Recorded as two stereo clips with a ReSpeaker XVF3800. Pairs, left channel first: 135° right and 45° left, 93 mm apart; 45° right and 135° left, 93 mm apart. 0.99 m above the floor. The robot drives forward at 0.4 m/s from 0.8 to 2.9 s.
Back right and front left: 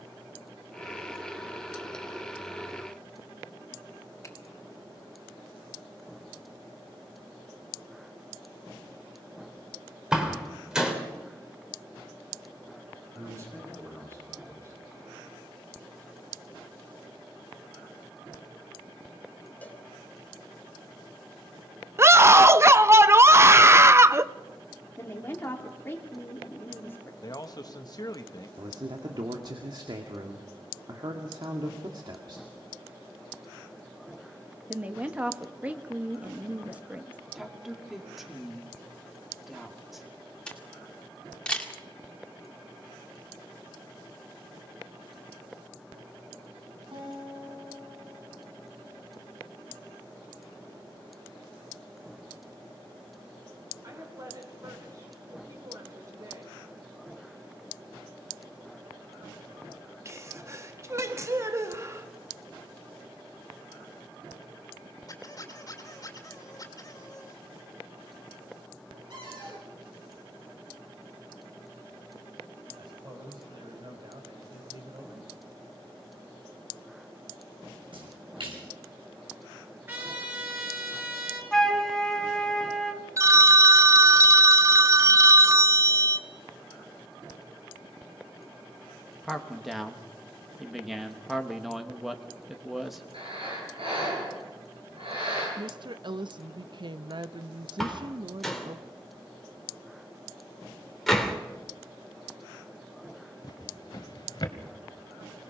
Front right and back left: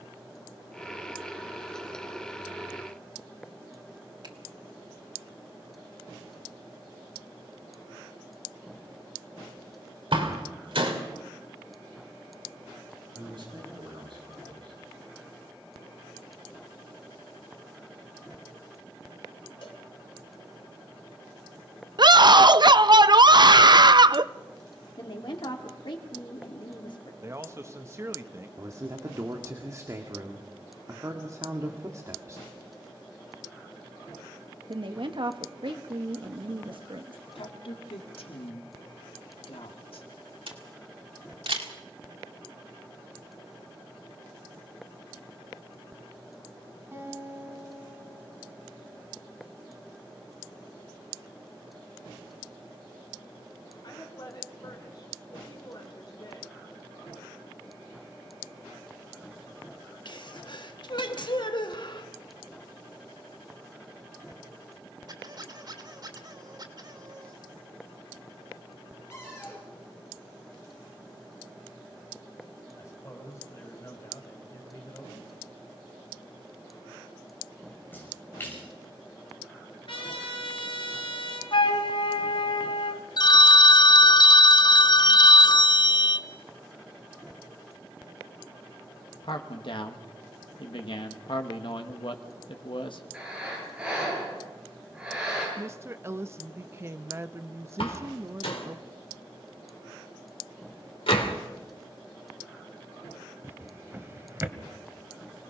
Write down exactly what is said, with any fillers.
They also sincerely think. I listened at the door to his stateroom. I heard the sound of footsteps. Then they went off with great glee and many whisperings. Chapter fifteen. Doubt. I have let it furnished. The people enter today. My kid! I suppose there is no doubt that you did leave it open? Park went down, he began, hardly knowing what it was. Mister Ellison became neither musician nor the book.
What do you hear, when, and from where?
4.2 s a finger snap: 170° left, 1.6 m
10.1 s a door slam: 125° left, 3 m
13.2 s a man speaking: 105° left, 8.5 m
19.6 s a cowbell: 65° right, 2 m
22.0 s a scream: 105° left, 0.6 m
25.0 s a woman speaking: 70° right, 3 m
27.2 s a man speaking: 170° right, 1.4 m
28.6 s a man speaking: 80° left, 1.7 m
34.7 s a woman speaking: 120° left, 1.2 m
37.4 s a woman speaking: 45° right, 1.9 m
40.5 s a camera shutter: 145° left, 2.0 m
46.9 s a guitar: 70° left, 6 m
53.8 s a woman speaking: 5° right, 4.5 m
60.0 s a sneeze: 10° right, 1.3 m
65.1 s a squeak: 175° left, 2.5 m
69.1 s a cupboard door: 15° left, 8.5 m
72.8 s a man speaking: 10° left, 4.5 m
77.9 s a splash: 25° left, 6.5 m
79.9 s a trumpet: 20° right, 4.5 m
81.5 s a flute: 50° right, 1.4 m
83.2 s a phone ringing: 10° right, 0.5 m
89.2 s a man speaking: 45° right, 1.4 m
93.1 s breathing: 55° left, 9.5 m
95.6 s a woman speaking: 75° left, 0.7 m
97.8 s a door slam: 45° right, 2.5 m
103.4 s a drawer: 165° right, 1.4 m